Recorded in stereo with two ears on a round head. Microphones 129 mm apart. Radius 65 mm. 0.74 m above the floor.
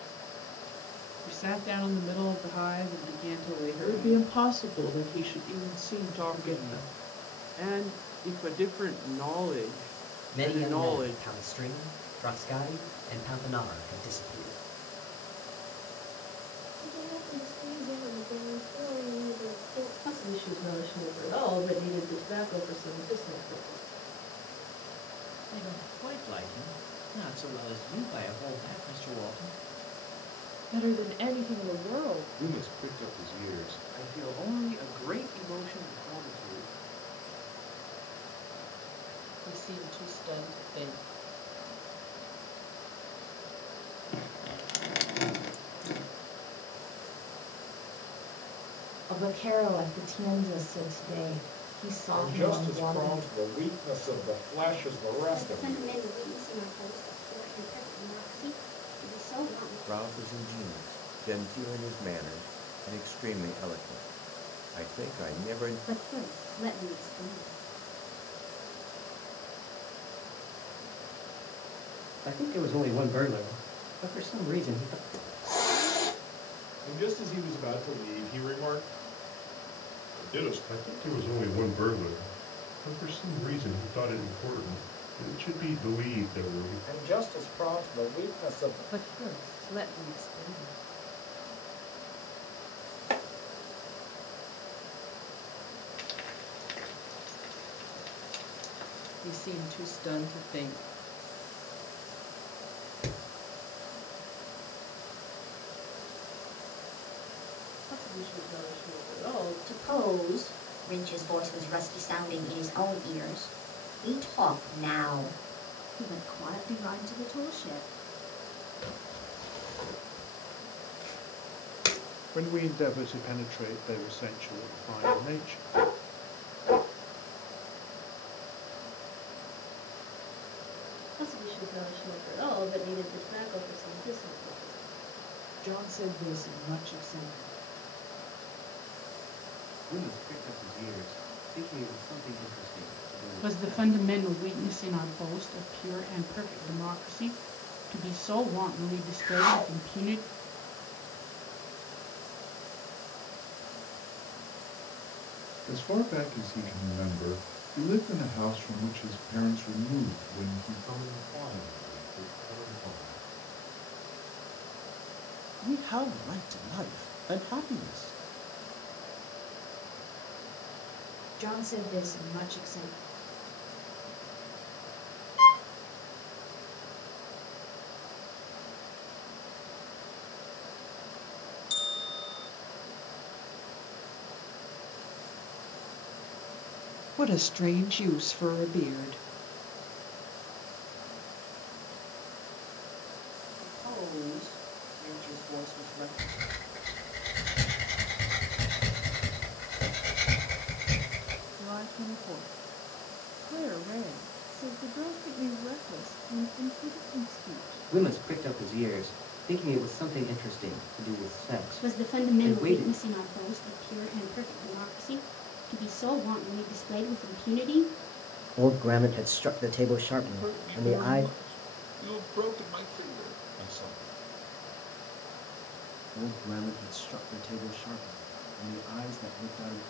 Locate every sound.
1.3 s a woman speaking: 45° left (ahead or behind), 1.0 m
3.8 s a woman speaking: 35° left (ahead or behind), 1.6 m
6.2 s a man speaking: 10° right (ahead or behind), 0.6 m
10.3 s a man speaking: 65° left (ahead or behind), 3 m
16.8 s a woman speaking: 40° right (ahead or behind), 2.5 m
20.1 s a woman speaking: 50° left (ahead or behind), 2.0 m
25.5 s a man speaking: 35° left (ahead or behind), 1.2 m
30.7 s a woman speaking: 40° right (ahead or behind), 0.7 m
32.4 s a man speaking: 35° right (ahead or behind), 0.8 m
34.0 s a man speaking: centre (ahead or behind), 1.2 m
39.5 s a woman speaking: 40° right (ahead or behind), 0.7 m
44.1 s dripping: 75° left (ahead or behind), 0.8 m
49.1 s a woman speaking: 55° right (ahead or behind), 2 m
52.1 s a man speaking: 55° right (ahead or behind), 2 m
55.3 s a woman speaking: 40° left (ahead or behind), 2 m
59.9 s a man speaking: 20° right (ahead or behind), 0.6 m
65.9 s a woman speaking: 20° left (ahead or behind), 1.2 m
72.2 s a man speaking: 25° right (ahead or behind), 1.6 m
75.0 s a hiss: 25° left (ahead or behind), 0.6 m
76.8 s a man speaking: 65° left (ahead or behind), 2 m
80.7 s a man speaking: 60° left (ahead or behind), 3 m
86.9 s a man speaking: 65° left (ahead or behind), 2.5 m
88.9 s a woman speaking: 5° left (ahead or behind), 0.9 m
93.1 s chopping: 45° right (ahead or behind), 0.8 m
96.0 s frying: 55° left (ahead or behind), 2 m
99.2 s a woman speaking: 65° left (ahead or behind), 0.9 m
103.0 s hammering: 20° right (ahead or behind), 1.7 m
107.9 s a woman speaking: 35° left (ahead or behind), 1.2 m
109.7 s a woman speaking: 70° left (ahead or behind), 2 m
116.0 s a woman speaking: 25° left (ahead or behind), 1.4 m
118.8 s crumpling: 30° left (ahead or behind), 1.3 m
122.3 s a man speaking: 40° left (ahead or behind), 0.6 m
125.0 s a dog barking: 70° left (ahead or behind), 1.1 m
131.2 s a woman speaking: 50° right (ahead or behind), 1.3 m
135.6 s a woman speaking: 40° right (ahead or behind), 1.1 m
139.9 s a man speaking: 10° right (ahead or behind), 1.6 m
143.4 s a woman speaking: 5° right (ahead or behind), 1.0 m
149.2 s a whoosh: 30° left (ahead or behind), 0.8 m
155.7 s a man speaking: 65° left (ahead or behind), 1.4 m
160.9 s a man speaking: 25° right (ahead or behind), 2 m
165.6 s a man speaking: 25° right (ahead or behind), 0.7 m
171.4 s a woman speaking: 45° left (ahead or behind), 2.5 m
175.4 s a violin: 45° left (ahead or behind), 0.9 m
181.7 s a bell: 35° left (ahead or behind), 1.1 m
187.2 s a woman speaking: 40° left (ahead or behind), 0.5 m
193.6 s a woman speaking: 65° right (ahead or behind), 1.1 m
196.2 s breathing: 70° left (ahead or behind), 3 m
201.6 s a woman speaking: 20° right (ahead or behind), 0.7 m
207.9 s a man speaking: 15° right (ahead or behind), 1.6 m
211.8 s a woman speaking: 45° left (ahead or behind), 1.3 m
218.6 s a man speaking: 15° right (ahead or behind), 0.5 m
220.2 s a man speaking: 35° right (ahead or behind), 0.7 m
226.2 s a man speaking: 5° left (ahead or behind), 1.0 m